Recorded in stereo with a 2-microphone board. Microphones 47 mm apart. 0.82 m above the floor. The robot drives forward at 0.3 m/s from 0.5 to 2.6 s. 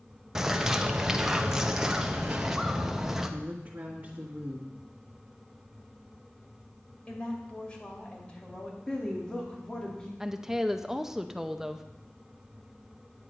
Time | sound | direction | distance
0.3 | a bird | 10° right (ahead or behind) | 0.8 m
3.3 | a woman speaking | 35° right (ahead or behind) | 1.4 m
7.1 | a woman speaking | 30° left (ahead or behind) | 2.5 m
8.9 | a woman speaking | 15° left (ahead or behind) | 1.8 m
10.2 | a woman speaking | 10° right (ahead or behind) | 0.6 m